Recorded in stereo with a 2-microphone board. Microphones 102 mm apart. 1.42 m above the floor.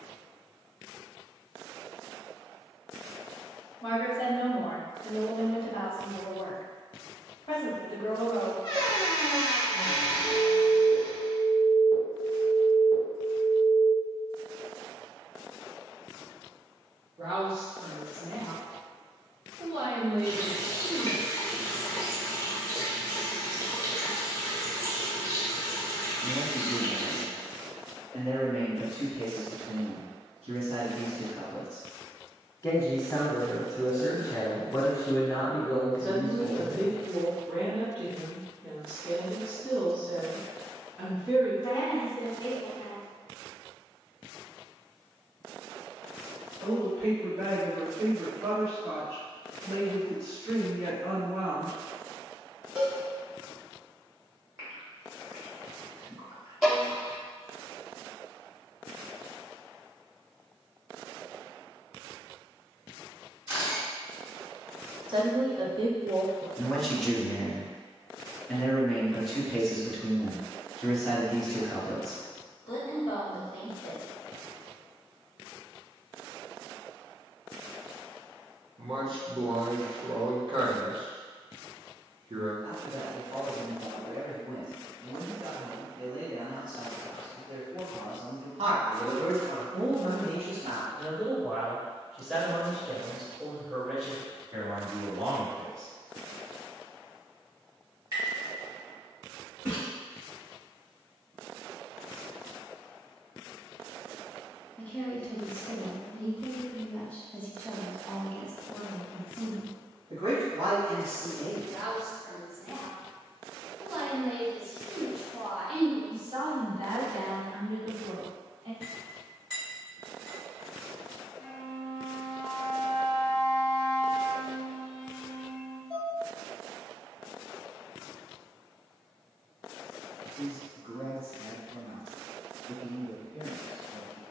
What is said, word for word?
Margaret said no more, and the woman went about some more work. Presently, the girl arose. Roused from its nap, the lion lay in and there remained but two paces between them. He recited these two couplets. Genji sounded her to a certain channel whether she would not be willing to Suddenly a big wolf ran up to him and standing still said, I'm very Diana has been a faithful pet. A little paper bag of her favorite butterscotch lay with its string yet unwound. Suddenly a big wolf. And when she drew near, and there remained but two paces between them, he recited these two couplets. Split and bone the faint fit. Much blind frolic kindness. Here after that they followed him about wherever he went, and when he got home, they lay down outside the house with their forepaws on the harp, little birds on a whole herminacious bough. In a little while she sat among the stones, holding her wretched Caroline grew a long face. I carried it to be still, and he played pretty much as he chose, all against the world and singing. The great Y M C A roused from its nap. The lion laid his huge paw angrily. He saw him bow down under the blow. And his grub's head from us, looking with appearance of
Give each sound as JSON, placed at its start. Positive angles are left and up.
{"t": 3.8, "sound": "a woman speaking", "side_deg": 55, "distance_m": 0.8}
{"t": 8.6, "sound": "a squeak", "side_deg": 35, "distance_m": 0.9}
{"t": 10.2, "sound": "an alarm", "side_deg": 20, "distance_m": 1.3}
{"t": 17.2, "sound": "a woman speaking", "side_deg": -55, "distance_m": 0.8}
{"t": 20.2, "sound": "a running tap", "side_deg": 25, "distance_m": 0.5}
{"t": 26.2, "sound": "a man speaking", "side_deg": -75, "distance_m": 1.4}
{"t": 32.6, "sound": "a man speaking", "side_deg": 25, "distance_m": 0.6}
{"t": 36.0, "sound": "a woman speaking", "side_deg": -15, "distance_m": 1.5}
{"t": 41.6, "sound": "a woman speaking", "side_deg": 45, "distance_m": 0.7}
{"t": 46.6, "sound": "a woman speaking", "side_deg": -30, "distance_m": 1.2}
{"t": 52.8, "sound": "a cowbell", "side_deg": -15, "distance_m": 1.6}
{"t": 54.6, "sound": "a gasp", "side_deg": -25, "distance_m": 1.9}
{"t": 56.6, "sound": "a violin", "side_deg": 0, "distance_m": 0.6}
{"t": 63.5, "sound": "a camera shutter", "side_deg": -15, "distance_m": 1.5}
{"t": 65.1, "sound": "a woman speaking", "side_deg": -50, "distance_m": 0.5}
{"t": 66.6, "sound": "a man speaking", "side_deg": 0, "distance_m": 0.9}
{"t": 72.7, "sound": "a woman speaking", "side_deg": 60, "distance_m": 0.8}
{"t": 78.8, "sound": "a man speaking", "side_deg": -55, "distance_m": 0.7}
{"t": 82.6, "sound": "a man speaking", "side_deg": -45, "distance_m": 1.4}
{"t": 88.6, "sound": "a man speaking", "side_deg": -75, "distance_m": 1.2}
{"t": 91.0, "sound": "a man speaking", "side_deg": -5, "distance_m": 1.2}
{"t": 94.5, "sound": "a man speaking", "side_deg": -35, "distance_m": 1.1}
{"t": 98.1, "sound": "tapping", "side_deg": -35, "distance_m": 1.2}
{"t": 99.7, "sound": "a splash", "side_deg": -20, "distance_m": 1.4}
{"t": 104.8, "sound": "a woman speaking", "side_deg": 15, "distance_m": 0.7}
{"t": 110.1, "sound": "a man speaking", "side_deg": -70, "distance_m": 1.4}
{"t": 111.7, "sound": "a woman speaking", "side_deg": -5, "distance_m": 0.9}
{"t": 116.1, "sound": "a woman speaking", "side_deg": -45, "distance_m": 1.3}
{"t": 118.8, "sound": "a clink", "side_deg": -35, "distance_m": 1.8}
{"t": 121.4, "sound": "a flute", "side_deg": -35, "distance_m": 1.9}
{"t": 125.9, "sound": "dishes clattering", "side_deg": 5, "distance_m": 1.2}
{"t": 130.4, "sound": "a man speaking", "side_deg": -80, "distance_m": 1.3}